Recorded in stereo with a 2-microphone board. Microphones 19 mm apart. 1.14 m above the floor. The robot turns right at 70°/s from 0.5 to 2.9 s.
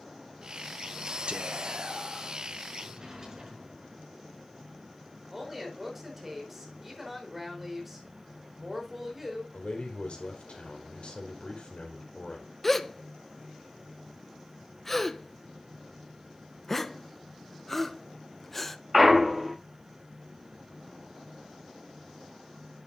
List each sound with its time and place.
1.3 s whispering: 90° right, 0.9 m; by 2.4 s 10° right, 0.9 m
2.8 s a drawer: 40° right (ahead or behind), 5.5 m; by 4.1 s 30° right (ahead or behind), 5.5 m
5.3 s a woman speaking: 10° right (ahead or behind), 4.5 m
9.5 s a man speaking: 70° left (ahead or behind), 4.5 m
12.6 s a gasp: 10° left (ahead or behind), 0.7 m
18.9 s a clunk: 5° right (ahead or behind), 1.1 m